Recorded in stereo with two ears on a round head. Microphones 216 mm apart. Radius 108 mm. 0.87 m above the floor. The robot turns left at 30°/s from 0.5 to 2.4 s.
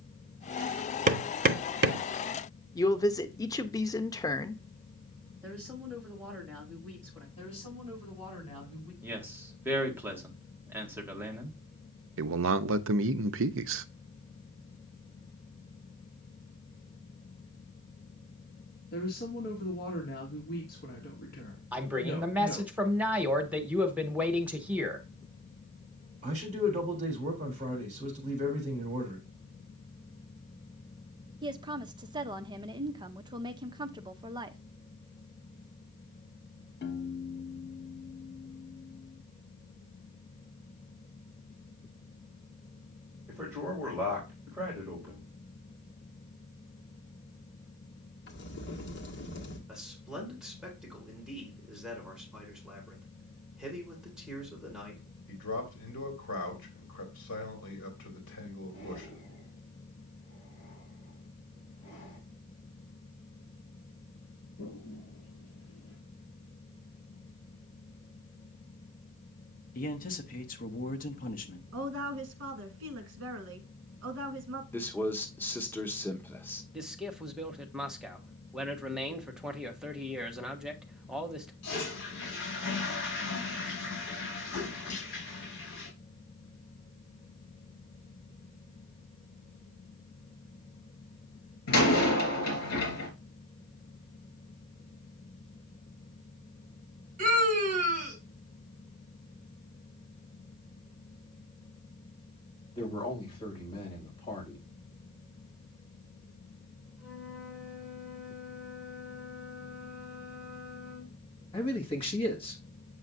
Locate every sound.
1.1 s hammering: 30° right (ahead or behind), 0.7 m; by 2.0 s 45° right (ahead or behind), 0.7 m
2.8 s a man speaking: 15° left (ahead or behind), 0.6 m
5.4 s a woman speaking: 5° left (ahead or behind), 5 m
7.4 s a woman speaking: 25° left (ahead or behind), 5 m
9.0 s a man speaking: 10° right (ahead or behind), 1.7 m
12.2 s a man speaking: 55° right (ahead or behind), 0.6 m
18.9 s a woman speaking: 45° left (ahead or behind), 1.4 m
21.7 s a man speaking: 5° right (ahead or behind), 0.9 m
26.2 s a man speaking: 30° right (ahead or behind), 3.5 m
31.4 s a woman speaking: 20° right (ahead or behind), 0.6 m
36.8 s a piano: 45° left (ahead or behind), 1.2 m
43.3 s a man speaking: 5° right (ahead or behind), 4.5 m
48.3 s a crack: 50° left (ahead or behind), 1.7 m
49.7 s a man speaking: centre (ahead or behind), 3.5 m
55.3 s a man speaking: 55° left (ahead or behind), 2.5 m
58.7 s breathing: 30° left (ahead or behind), 3.5 m
64.6 s a toilet flushing: 60° left (ahead or behind), 5 m
69.8 s a man speaking: 35° left (ahead or behind), 1.1 m
71.7 s a woman speaking: 55° right (ahead or behind), 1.4 m
74.7 s a man speaking: 10° left (ahead or behind), 0.9 m
76.7 s a man speaking: centre (ahead or behind), 1.2 m
81.6 s a toilet flushing: 50° left (ahead or behind), 4.5 m
84.9 s a clunk: 30° left (ahead or behind), 1.2 m
91.7 s a door slam: 70° left (ahead or behind), 3 m
97.2 s a scream: 35° right (ahead or behind), 2.5 m
102.7 s a man speaking: 20° left (ahead or behind), 4.5 m
107.0 s a flute: 5° right (ahead or behind), 2.5 m
111.5 s a man speaking: 25° left (ahead or behind), 1.4 m